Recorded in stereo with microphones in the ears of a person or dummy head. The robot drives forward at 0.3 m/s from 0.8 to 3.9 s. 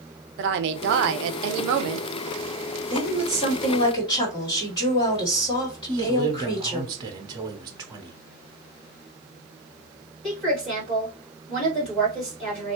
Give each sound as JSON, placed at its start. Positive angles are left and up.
{"t": 0.4, "sound": "a woman speaking", "side_deg": -65, "distance_m": 0.6}
{"t": 2.9, "sound": "a woman speaking", "side_deg": 30, "distance_m": 1.6}
{"t": 5.9, "sound": "a man speaking", "side_deg": -20, "distance_m": 0.5}
{"t": 10.2, "sound": "a woman speaking", "side_deg": 0, "distance_m": 2.5}